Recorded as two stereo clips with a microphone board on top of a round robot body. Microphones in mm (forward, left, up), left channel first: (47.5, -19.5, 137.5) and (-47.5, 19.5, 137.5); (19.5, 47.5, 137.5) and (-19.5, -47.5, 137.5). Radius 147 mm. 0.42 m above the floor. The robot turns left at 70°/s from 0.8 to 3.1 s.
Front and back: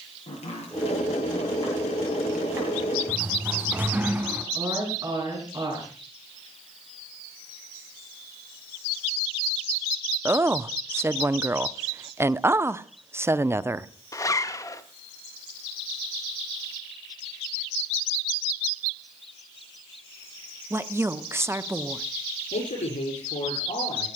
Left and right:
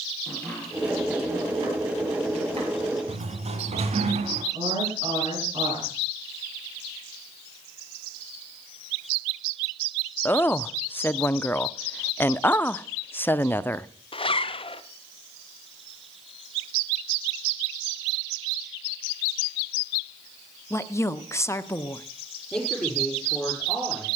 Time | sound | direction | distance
0.3 | chopping | 15° right | 7.5 m
3.1 | a sliding door | 125° right | 2 m
4.5 | a woman speaking | 150° right | 8.5 m
10.2 | a woman speaking | 120° left | 0.8 m
14.1 | a zipper | 35° left | 1.0 m
20.7 | a woman speaking | 110° left | 1.1 m
22.5 | a man speaking | 15° right | 8 m